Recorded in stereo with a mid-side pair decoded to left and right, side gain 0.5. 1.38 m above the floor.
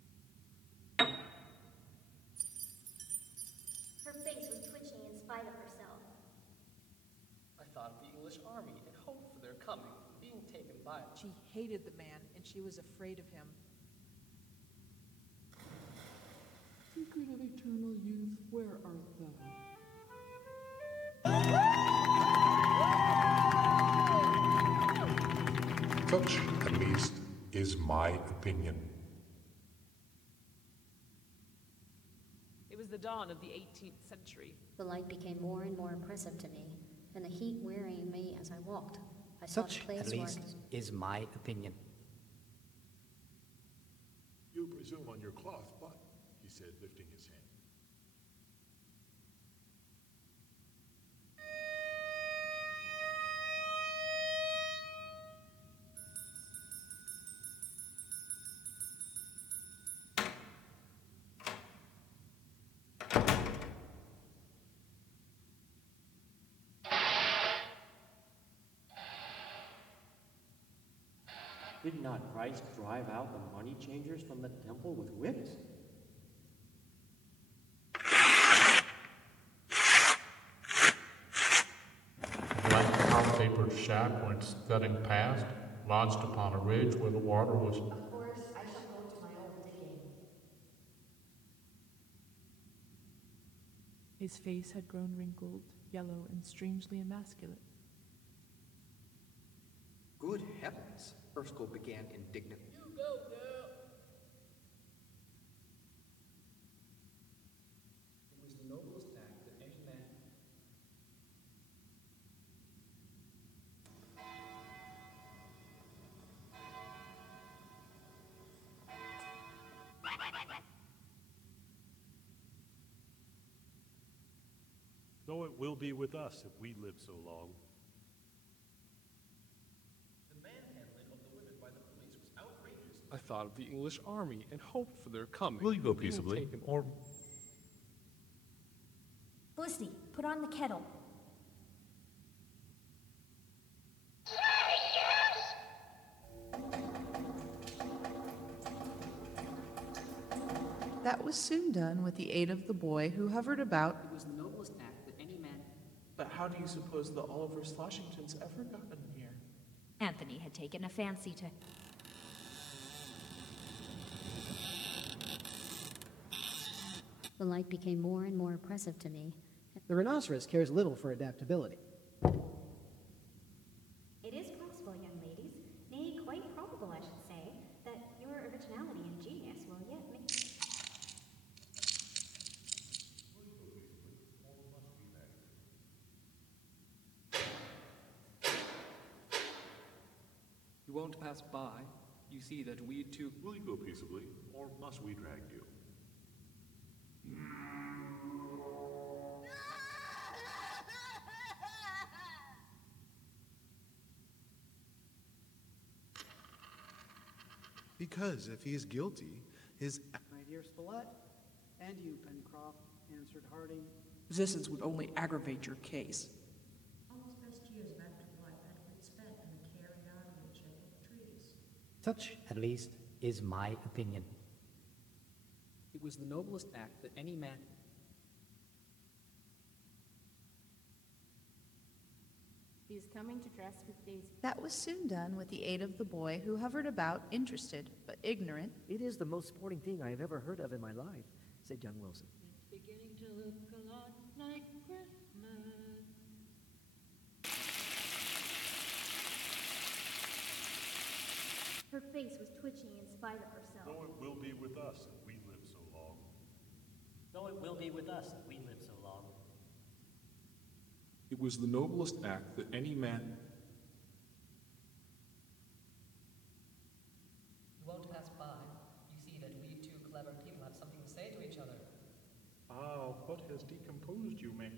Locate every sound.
1.0 s a piano: 20° right, 1.7 m
2.4 s keys jangling: 60° right, 5.5 m
4.0 s a woman speaking: 70° right, 5.5 m
7.6 s a man speaking: 55° right, 4 m
11.2 s a woman speaking: 20° right, 1.5 m
15.5 s a splash: 65° right, 9 m
16.9 s a woman speaking: 65° right, 2 m
19.4 s a flute: straight ahead, 2 m
21.2 s a clap: 50° left, 1.0 m
26.1 s a man speaking: 30° right, 2.5 m
32.7 s a woman speaking: 45° left, 1.2 m
34.8 s a woman speaking: 35° right, 2.5 m
39.5 s a man speaking: 30° right, 1.3 m
44.5 s a man speaking: 30° right, 2.5 m
51.4 s a violin: 65° right, 8 m
56.0 s a bell: 70° right, 9.5 m
60.2 s a door slam: 70° left, 1.2 m
66.8 s dishes clattering: 45° right, 1.0 m
68.9 s dishes clattering: 65° right, 7 m
71.8 s a man speaking: 40° right, 2.5 m
77.9 s tearing paper: 10° left, 0.6 m
82.5 s a man speaking: 55° right, 4 m
87.9 s a woman speaking: 70° right, 6.5 m
94.2 s a woman speaking: 55° right, 0.6 m
100.2 s a man speaking: 65° left, 2.5 m
102.7 s a child speaking: 65° right, 6 m
108.3 s a man speaking: 70° right, 6.5 m
113.8 s a bell: 50° right, 2.5 m
120.0 s a bird: 35° left, 0.7 m
125.3 s a man speaking: 15° right, 1.0 m
130.3 s a man speaking: 70° right, 7 m
133.1 s a man speaking: 35° right, 0.7 m
135.6 s a man speaking: 60° left, 0.9 m
137.0 s a squeak: 70° right, 5.5 m
139.6 s a woman speaking: 40° left, 2 m
144.3 s a scream: 70° left, 3 m
146.2 s dripping: 65° right, 7 m
151.0 s a woman speaking: 25° right, 1.3 m
154.0 s a man speaking: 70° left, 4 m
156.2 s a woman speaking: 70° right, 3.5 m
160.0 s a woman speaking: 20° left, 1.5 m
161.6 s a squeak: 35° right, 0.8 m
167.4 s a woman speaking: 50° left, 1.0 m
169.9 s a man speaking: 25° right, 0.6 m
172.2 s knocking: 45° left, 1.0 m
174.2 s a woman speaking: 65° right, 3.5 m
180.3 s chewing: 50° right, 3.5 m
183.3 s a man speaking: 65° right, 6.5 m
187.3 s a whoosh: 65° right, 5.5 m
190.9 s a man speaking: 45° right, 2.5 m
193.4 s a man speaking: 50° right, 3 m
197.2 s singing: 65° right, 9.5 m
199.4 s crying: 15° left, 1.8 m
206.2 s a dropped coin: 60° right, 4 m
208.0 s a man speaking: 20° left, 1.0 m
210.3 s a man speaking: 60° left, 2 m
214.3 s a woman speaking: 5° left, 1.7 m
217.1 s a woman speaking: 65° right, 8 m
222.0 s a man speaking: 40° right, 1.0 m
225.9 s a man speaking: 45° left, 1.4 m
232.9 s a woman speaking: 30° right, 1.7 m
234.4 s a woman speaking: 15° left, 1.1 m
238.9 s a man speaking: 10° left, 0.8 m
242.4 s singing: 60° right, 2.5 m
247.4 s frying: 20° left, 0.6 m
251.9 s a woman speaking: 60° right, 3 m
253.8 s a man speaking: 45° right, 3.5 m
257.3 s a man speaking: 70° left, 3.5 m
261.3 s a man speaking: 60° right, 1.6 m
267.8 s a man speaking: 65° right, 7 m
272.7 s a man speaking: 70° right, 3 m